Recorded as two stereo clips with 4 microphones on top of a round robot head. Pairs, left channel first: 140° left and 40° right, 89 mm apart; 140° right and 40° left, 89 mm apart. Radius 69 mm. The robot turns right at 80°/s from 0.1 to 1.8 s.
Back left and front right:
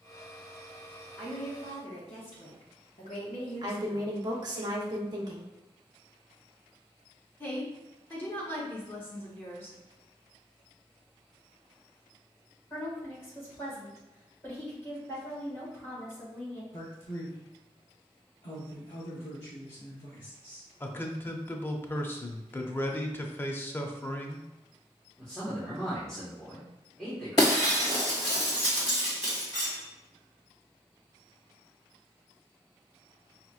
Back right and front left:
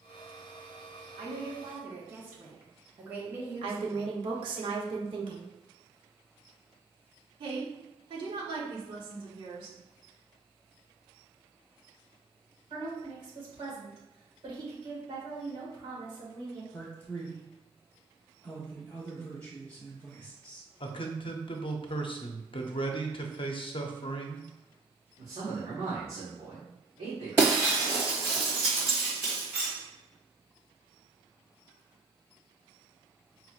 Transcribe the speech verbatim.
I know your father at Guestwick. A great many years I've been reading books and I've been thinking. Hey, I do not like these lessons of yours. Colonel Quinix was pleasant, but he could give Beverly no promise of leniency. Part three of the other virtues and vices. A contemptible person, but ready to face suffering. Some of them are mine, said the boy. Ain't they?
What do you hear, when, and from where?
1.2 s a woman speaking: 60° left, 1.4 m; by 4.6 s 110° left, 1.4 m
3.6 s a woman speaking: 5° left, 0.8 m
7.4 s a woman speaking: 70° left, 1.1 m
12.7 s a woman speaking: 75° left, 2.0 m
16.7 s a man speaking: 150° left, 1.0 m
20.8 s a man speaking: 155° right, 0.7 m
25.2 s a man speaking: 55° left, 1.5 m
27.4 s breaking glass: 100° left, 1.6 m